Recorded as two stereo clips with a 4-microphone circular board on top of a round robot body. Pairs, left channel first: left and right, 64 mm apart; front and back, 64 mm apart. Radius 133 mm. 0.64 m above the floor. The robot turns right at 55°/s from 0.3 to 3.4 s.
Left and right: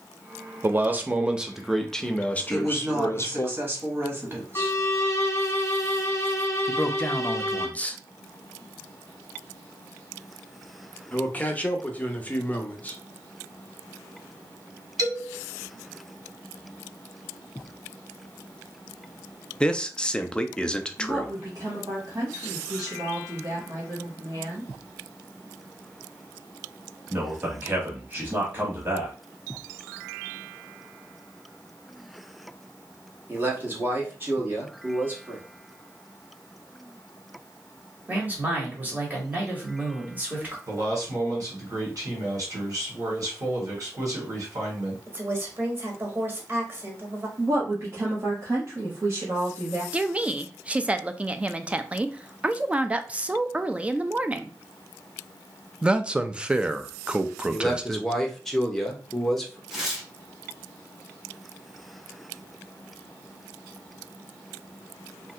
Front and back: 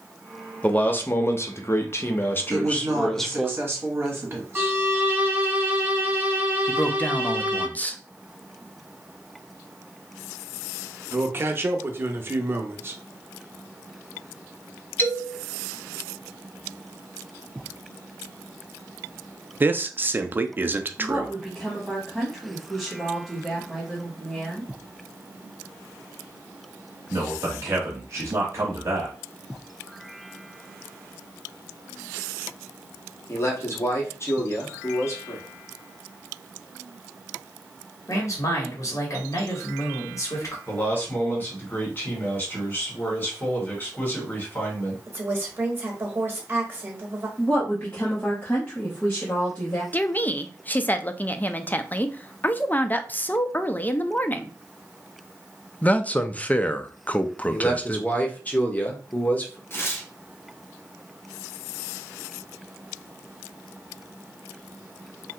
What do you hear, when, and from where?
0.6 s a man speaking: 60° right, 0.7 m; by 3.5 s 95° left, 0.7 m
2.5 s a woman speaking: 170° left, 1.7 m; by 4.8 s 140° right, 1.7 m
4.5 s a violin: 125° left, 1.1 m
6.7 s a man speaking: 40° left, 0.6 m
11.1 s a man speaking: 145° left, 0.8 m
15.0 s a man speaking: 60° right, 1.9 m
19.6 s a man speaking: 155° left, 0.5 m
21.0 s a woman speaking: 90° right, 1.5 m
27.1 s a man speaking: 145° right, 1.2 m
33.3 s a man speaking: 40° right, 1.4 m
38.1 s a man speaking: 30° right, 1.6 m
40.7 s a man speaking: 60° right, 2.0 m
45.1 s a woman speaking: 130° right, 1.5 m
47.4 s a woman speaking: 55° right, 1.1 m
49.9 s a woman speaking: 40° right, 0.5 m
55.8 s a man speaking: 35° right, 0.5 m
57.5 s a man speaking: 10° left, 1.0 m
59.7 s tearing paper: 10° right, 1.3 m